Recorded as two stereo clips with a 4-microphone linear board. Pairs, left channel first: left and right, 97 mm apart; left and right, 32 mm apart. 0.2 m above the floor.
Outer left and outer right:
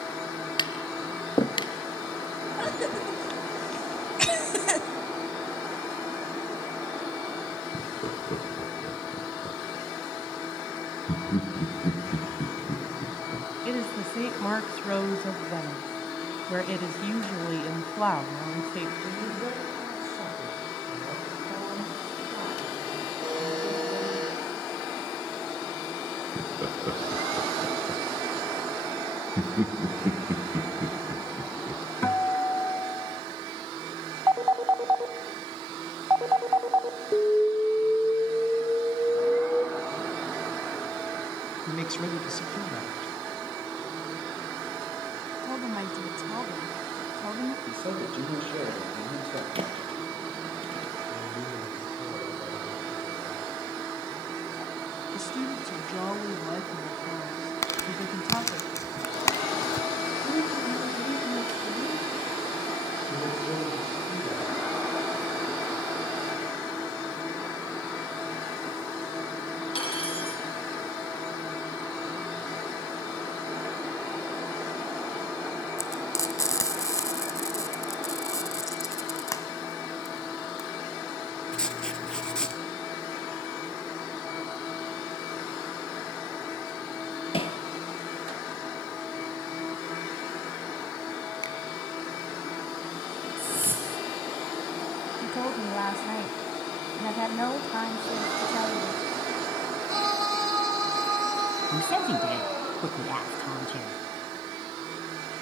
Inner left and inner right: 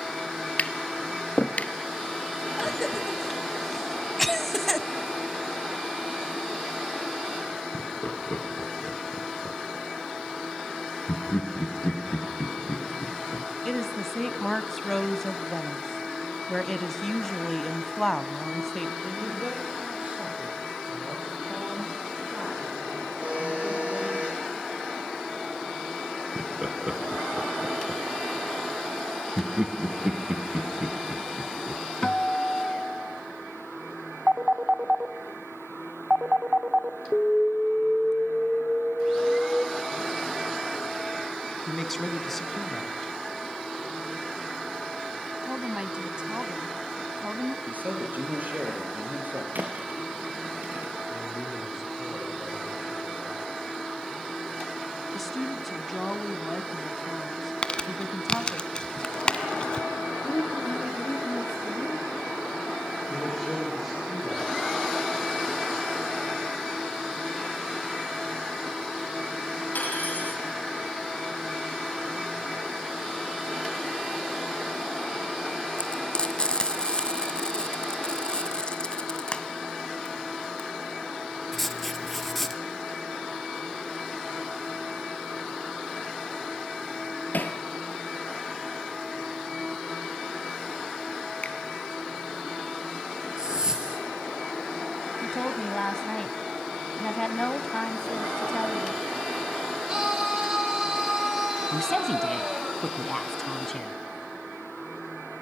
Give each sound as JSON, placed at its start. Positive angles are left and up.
{"t": 0.6, "sound": "tapping", "side_deg": 50, "distance_m": 1.0}
{"t": 2.6, "sound": "a cough", "side_deg": 5, "distance_m": 1.0}
{"t": 7.7, "sound": "laughter", "side_deg": 55, "distance_m": 2.5}
{"t": 13.7, "sound": "a woman speaking", "side_deg": 10, "distance_m": 1.0}
{"t": 19.0, "sound": "a man speaking", "side_deg": -40, "distance_m": 7.0}
{"t": 23.2, "sound": "a buzzer", "side_deg": -50, "distance_m": 9.0}
{"t": 26.4, "sound": "laughter", "side_deg": -25, "distance_m": 2.5}
{"t": 32.0, "sound": "a guitar", "side_deg": 25, "distance_m": 0.6}
{"t": 34.3, "sound": "a phone ringing", "side_deg": -35, "distance_m": 0.8}
{"t": 37.1, "sound": "an alarm", "side_deg": 5, "distance_m": 3.0}
{"t": 41.7, "sound": "a man speaking", "side_deg": 5, "distance_m": 2.0}
{"t": 45.4, "sound": "a woman speaking", "side_deg": -30, "distance_m": 1.1}
{"t": 47.7, "sound": "a man speaking", "side_deg": -65, "distance_m": 5.5}
{"t": 49.5, "sound": "a thud", "side_deg": -70, "distance_m": 3.5}
{"t": 51.1, "sound": "a man speaking", "side_deg": -15, "distance_m": 7.0}
{"t": 55.1, "sound": "a woman speaking", "side_deg": 5, "distance_m": 1.4}
{"t": 57.6, "sound": "crumpling", "side_deg": 30, "distance_m": 1.5}
{"t": 60.2, "sound": "a woman speaking", "side_deg": 25, "distance_m": 7.5}
{"t": 63.1, "sound": "a man speaking", "side_deg": 5, "distance_m": 9.0}
{"t": 69.8, "sound": "cutlery clinking", "side_deg": 70, "distance_m": 4.5}
{"t": 75.8, "sound": "frying", "side_deg": 35, "distance_m": 1.6}
{"t": 81.5, "sound": "writing", "side_deg": 10, "distance_m": 1.0}
{"t": 87.3, "sound": "hammering", "side_deg": 75, "distance_m": 1.9}
{"t": 91.4, "sound": "a finger snap", "side_deg": 45, "distance_m": 2.0}
{"t": 93.4, "sound": "a whoosh", "side_deg": -25, "distance_m": 4.0}
{"t": 95.2, "sound": "a woman speaking", "side_deg": 20, "distance_m": 1.1}
{"t": 99.9, "sound": "a scream", "side_deg": -35, "distance_m": 7.5}
{"t": 101.7, "sound": "a woman speaking", "side_deg": 15, "distance_m": 1.2}